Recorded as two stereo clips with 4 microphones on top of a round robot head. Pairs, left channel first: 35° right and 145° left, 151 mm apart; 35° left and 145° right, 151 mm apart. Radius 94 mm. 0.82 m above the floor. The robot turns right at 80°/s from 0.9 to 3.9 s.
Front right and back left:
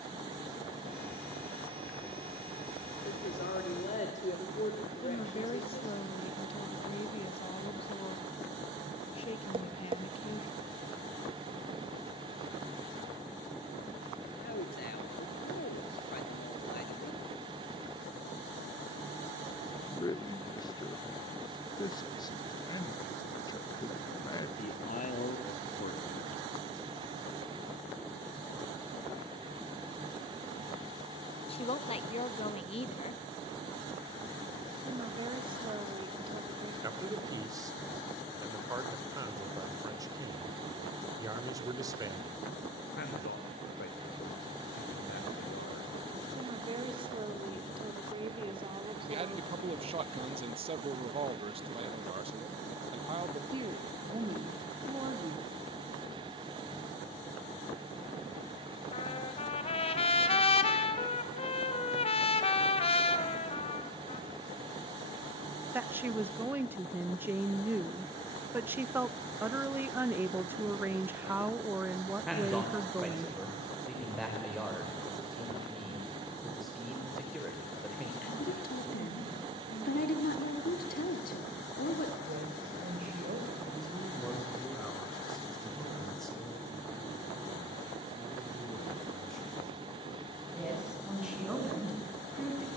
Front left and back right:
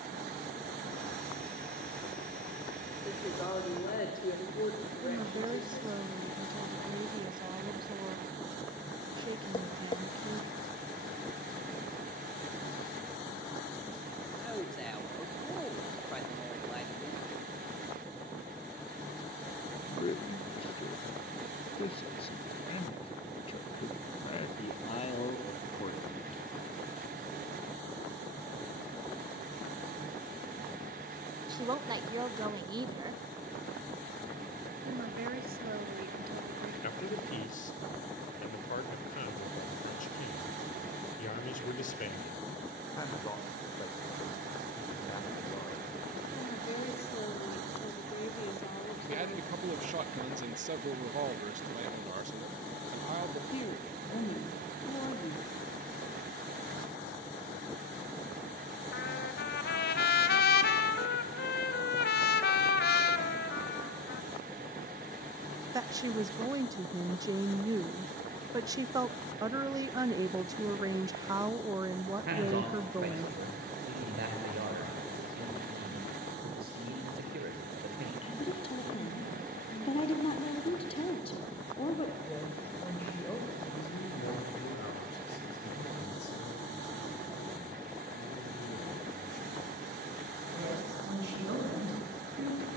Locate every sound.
3.0 s a woman speaking: 60° right, 3 m; by 6.0 s 5° left, 3 m
5.0 s a woman speaking: 85° right, 1.1 m
9.5 s tapping: 95° left, 1.1 m
14.4 s a man speaking: 50° right, 2.5 m
19.8 s a man speaking: 10° left, 0.6 m
24.6 s a man speaking: 5° right, 2.5 m
31.5 s a woman speaking: 85° right, 1.2 m
34.9 s a woman speaking: 160° right, 2 m
36.8 s a man speaking: 75° left, 2.5 m
43.0 s a man speaking: 30° right, 2.5 m
46.4 s a woman speaking: 90° left, 2.5 m
49.1 s a man speaking: 170° right, 0.6 m
53.5 s a woman speaking: 90° left, 2.5 m
58.9 s a trumpet: 15° left, 2.5 m
65.7 s a woman speaking: 160° right, 0.7 m
72.3 s a man speaking: 125° right, 4 m
78.2 s a woman speaking: 15° right, 2.5 m
82.2 s a woman speaking: 115° left, 4.5 m
83.6 s a man speaking: 50° left, 7.5 m
90.5 s a woman speaking: 130° right, 9.5 m